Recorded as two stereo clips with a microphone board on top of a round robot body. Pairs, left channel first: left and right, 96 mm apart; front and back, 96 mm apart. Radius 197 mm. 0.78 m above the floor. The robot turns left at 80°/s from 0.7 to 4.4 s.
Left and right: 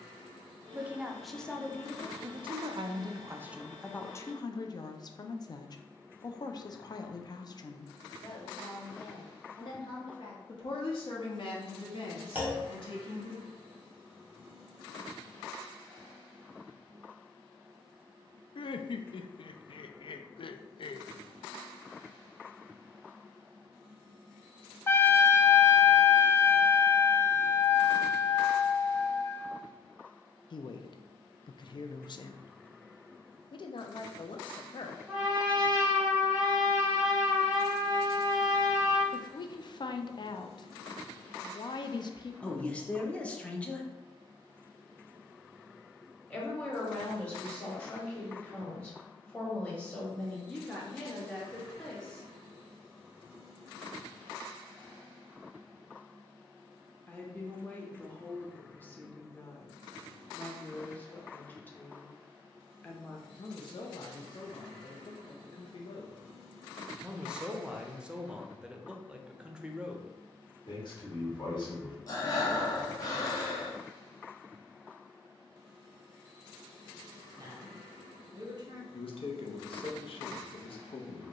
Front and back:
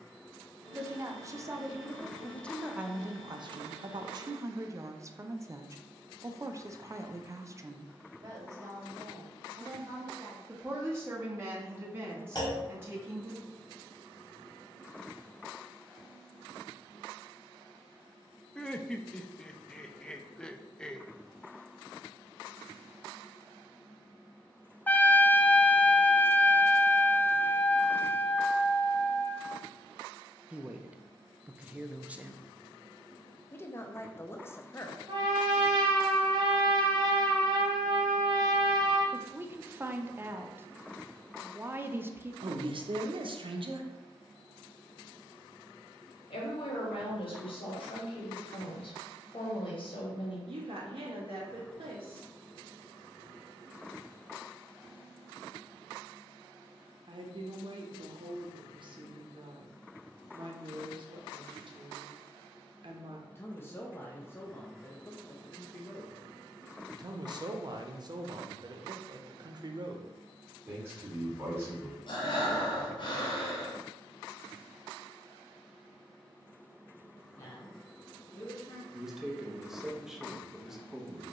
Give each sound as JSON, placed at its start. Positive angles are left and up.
{"t": 0.7, "sound": "a woman speaking", "azimuth_deg": -140, "distance_m": 0.7}
{"t": 2.2, "sound": "a woman speaking", "azimuth_deg": -60, "distance_m": 0.6}
{"t": 8.2, "sound": "a woman speaking", "azimuth_deg": 125, "distance_m": 1.5}
{"t": 10.5, "sound": "a woman speaking", "azimuth_deg": 115, "distance_m": 1.3}
{"t": 12.3, "sound": "a clunk", "azimuth_deg": -25, "distance_m": 1.3}
{"t": 18.6, "sound": "laughter", "azimuth_deg": 80, "distance_m": 0.5}
{"t": 24.9, "sound": "a trumpet", "azimuth_deg": 55, "distance_m": 0.5}
{"t": 30.5, "sound": "a man speaking", "azimuth_deg": 105, "distance_m": 0.5}
{"t": 33.5, "sound": "a woman speaking", "azimuth_deg": 65, "distance_m": 0.5}
{"t": 35.1, "sound": "a trumpet", "azimuth_deg": 180, "distance_m": 0.5}
{"t": 39.1, "sound": "a woman speaking", "azimuth_deg": 115, "distance_m": 0.5}
{"t": 42.4, "sound": "a man speaking", "azimuth_deg": 165, "distance_m": 0.7}
{"t": 46.3, "sound": "a woman speaking", "azimuth_deg": 15, "distance_m": 1.7}
{"t": 50.5, "sound": "a woman speaking", "azimuth_deg": 165, "distance_m": 1.9}
{"t": 57.1, "sound": "a woman speaking", "azimuth_deg": 160, "distance_m": 0.9}
{"t": 63.3, "sound": "a man speaking", "azimuth_deg": 65, "distance_m": 0.8}
{"t": 66.9, "sound": "a man speaking", "azimuth_deg": -165, "distance_m": 0.7}
{"t": 70.7, "sound": "a man speaking", "azimuth_deg": 120, "distance_m": 1.9}
{"t": 72.1, "sound": "breathing", "azimuth_deg": 35, "distance_m": 0.9}
{"t": 77.4, "sound": "a man speaking", "azimuth_deg": -55, "distance_m": 1.6}
{"t": 78.9, "sound": "a man speaking", "azimuth_deg": 95, "distance_m": 0.8}